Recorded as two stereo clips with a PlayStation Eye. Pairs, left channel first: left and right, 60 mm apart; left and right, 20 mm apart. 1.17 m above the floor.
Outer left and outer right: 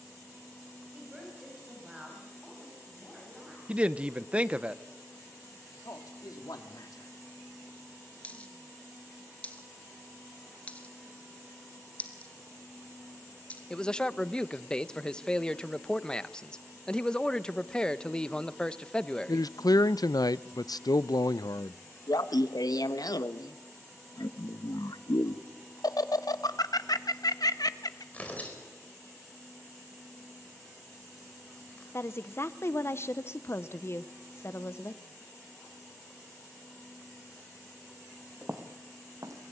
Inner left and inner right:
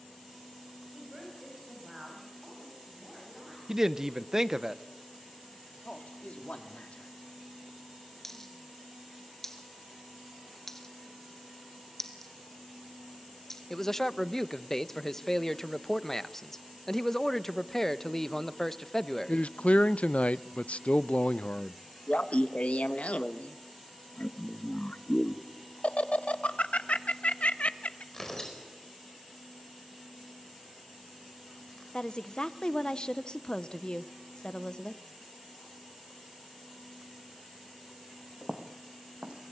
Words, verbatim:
He didn't even think of it. Oh, it wasn't matter. It was a sharp rebuke of Bates for his failure to report my absence, and he was ordered to prepare to leave on the first of February. It is clearing tonight, but still blowing hard. Rocky thirty M now. That is exactly what I should have supposed of you, said Elizabeth.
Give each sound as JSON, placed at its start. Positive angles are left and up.
{"t": 0.9, "sound": "a woman speaking", "side_deg": -10, "distance_m": 6.0}
{"t": 3.7, "sound": "a woman speaking", "side_deg": -20, "distance_m": 0.7}
{"t": 5.8, "sound": "a man speaking", "side_deg": 80, "distance_m": 3.0}
{"t": 8.2, "sound": "a dropped coin", "side_deg": 25, "distance_m": 1.9}
{"t": 13.7, "sound": "a man speaking", "side_deg": 10, "distance_m": 0.8}
{"t": 19.3, "sound": "a man speaking", "side_deg": 85, "distance_m": 0.5}
{"t": 22.1, "sound": "laughter", "side_deg": 80, "distance_m": 1.0}
{"t": 28.1, "sound": "tearing paper", "side_deg": 25, "distance_m": 4.0}
{"t": 31.9, "sound": "a woman speaking", "side_deg": 45, "distance_m": 0.9}
{"t": 38.4, "sound": "footsteps", "side_deg": -35, "distance_m": 1.4}